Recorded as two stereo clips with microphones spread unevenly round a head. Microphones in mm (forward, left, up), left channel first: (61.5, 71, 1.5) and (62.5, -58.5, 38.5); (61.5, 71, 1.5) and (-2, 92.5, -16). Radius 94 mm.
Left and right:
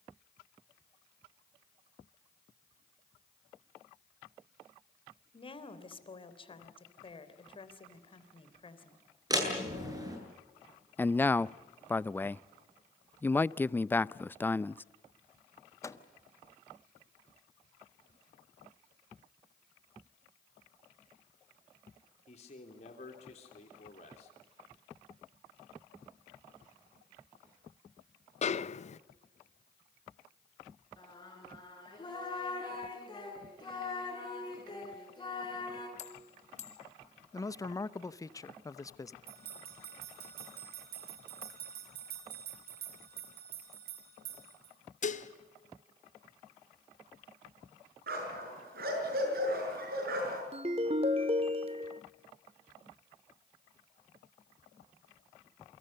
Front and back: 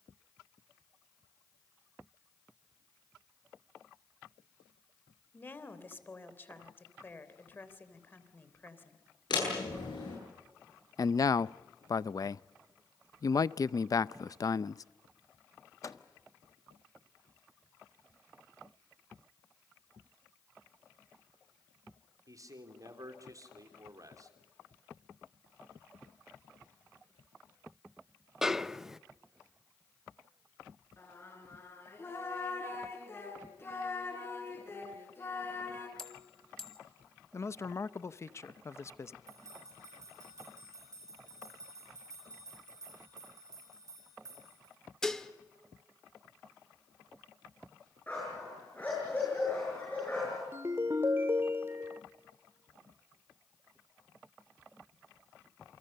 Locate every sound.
5.3 s a woman speaking: 40° left, 3.5 m
9.3 s a door slam: 30° right, 9.5 m
11.0 s a man speaking: 25° left, 0.6 m
15.8 s a microwave: 25° left, 1.5 m
22.3 s a man speaking: 130° left, 3.5 m
28.4 s a snare drum: 85° left, 0.7 m
31.0 s singing: 30° left, 6.5 m
36.0 s a bell: 65° left, 3 m
37.3 s a man speaking: 35° left, 0.9 m
39.3 s a bell: 130° right, 2 m
45.0 s dishes clattering: 60° left, 1.8 m
48.1 s a dog barking: 95° right, 6.5 m
50.5 s a ringtone: 125° right, 0.9 m